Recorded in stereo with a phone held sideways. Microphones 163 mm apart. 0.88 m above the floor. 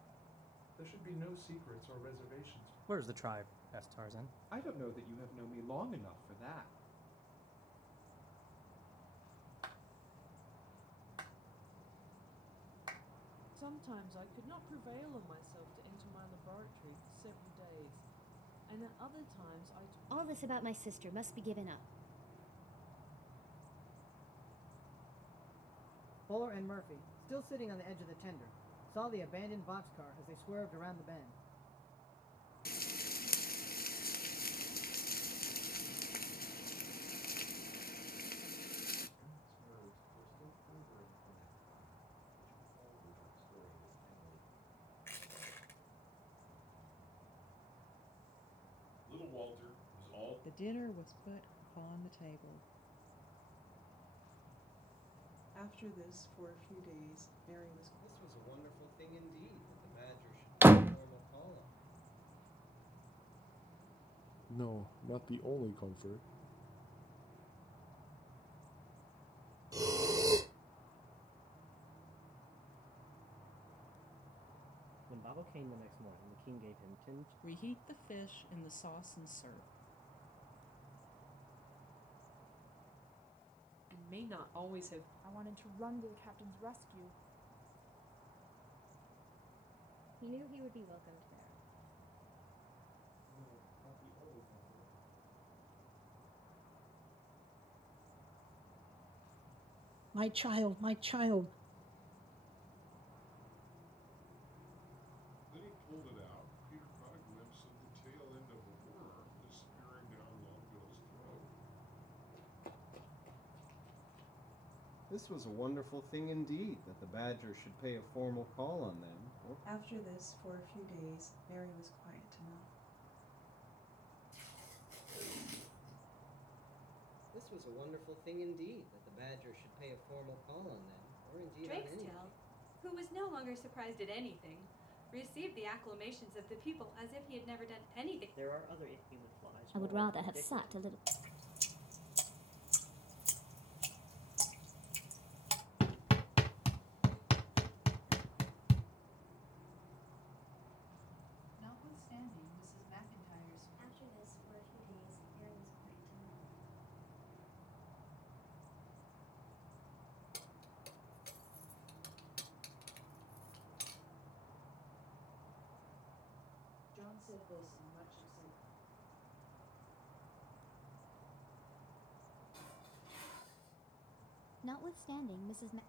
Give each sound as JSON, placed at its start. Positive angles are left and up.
{"t": 0.8, "sound": "a man speaking", "side_deg": 15, "distance_m": 4.0}
{"t": 2.9, "sound": "a man speaking", "side_deg": -20, "distance_m": 0.7}
{"t": 4.5, "sound": "a man speaking", "side_deg": 0, "distance_m": 1.3}
{"t": 9.6, "sound": "a clap", "side_deg": -30, "distance_m": 1.9}
{"t": 13.6, "sound": "a woman speaking", "side_deg": -30, "distance_m": 1.6}
{"t": 20.1, "sound": "a woman speaking", "side_deg": -50, "distance_m": 0.7}
{"t": 26.3, "sound": "a man speaking", "side_deg": 15, "distance_m": 0.9}
{"t": 32.6, "sound": "frying", "side_deg": 65, "distance_m": 0.7}
{"t": 39.2, "sound": "a man speaking", "side_deg": 20, "distance_m": 9.0}
{"t": 45.1, "sound": "crushing", "side_deg": 15, "distance_m": 2.0}
{"t": 49.1, "sound": "a man speaking", "side_deg": 10, "distance_m": 5.0}
{"t": 50.4, "sound": "a woman speaking", "side_deg": 55, "distance_m": 0.5}
{"t": 55.5, "sound": "a woman speaking", "side_deg": 5, "distance_m": 2.5}
{"t": 58.0, "sound": "a man speaking", "side_deg": 80, "distance_m": 2.5}
{"t": 60.6, "sound": "a door slam", "side_deg": -10, "distance_m": 0.6}
{"t": 64.5, "sound": "a man speaking", "side_deg": 30, "distance_m": 0.7}
{"t": 69.7, "sound": "breathing", "side_deg": -20, "distance_m": 0.6}
{"t": 75.1, "sound": "a man speaking", "side_deg": -55, "distance_m": 0.8}
{"t": 77.4, "sound": "a woman speaking", "side_deg": 55, "distance_m": 0.9}
{"t": 83.9, "sound": "a woman speaking", "side_deg": -15, "distance_m": 2.0}
{"t": 85.2, "sound": "a woman speaking", "side_deg": -15, "distance_m": 1.2}
{"t": 90.2, "sound": "a woman speaking", "side_deg": -55, "distance_m": 1.0}
{"t": 93.3, "sound": "a man speaking", "side_deg": 15, "distance_m": 5.5}
{"t": 100.1, "sound": "a man speaking", "side_deg": -35, "distance_m": 0.7}
{"t": 105.5, "sound": "a man speaking", "side_deg": 10, "distance_m": 7.0}
{"t": 112.3, "sound": "running footsteps", "side_deg": 65, "distance_m": 2.5}
{"t": 115.1, "sound": "a man speaking", "side_deg": 20, "distance_m": 1.4}
{"t": 119.7, "sound": "a woman speaking", "side_deg": 20, "distance_m": 5.0}
{"t": 124.3, "sound": "tape being pulled", "side_deg": 45, "distance_m": 8.0}
{"t": 127.3, "sound": "a man speaking", "side_deg": -85, "distance_m": 2.0}
{"t": 131.6, "sound": "a woman speaking", "side_deg": 0, "distance_m": 2.5}
{"t": 138.4, "sound": "a man speaking", "side_deg": -45, "distance_m": 2.0}
{"t": 139.7, "sound": "a woman speaking", "side_deg": -35, "distance_m": 0.8}
{"t": 141.1, "sound": "dripping", "side_deg": -40, "distance_m": 1.4}
{"t": 145.8, "sound": "hammering", "side_deg": 35, "distance_m": 1.8}
{"t": 151.6, "sound": "a woman speaking", "side_deg": 50, "distance_m": 6.5}
{"t": 153.8, "sound": "a woman speaking", "side_deg": 35, "distance_m": 10.0}
{"t": 160.3, "sound": "keys jangling", "side_deg": 70, "distance_m": 1.7}
{"t": 166.9, "sound": "a woman speaking", "side_deg": -5, "distance_m": 4.0}
{"t": 172.5, "sound": "dishes clattering", "side_deg": 30, "distance_m": 5.5}
{"t": 174.6, "sound": "a woman speaking", "side_deg": 25, "distance_m": 0.6}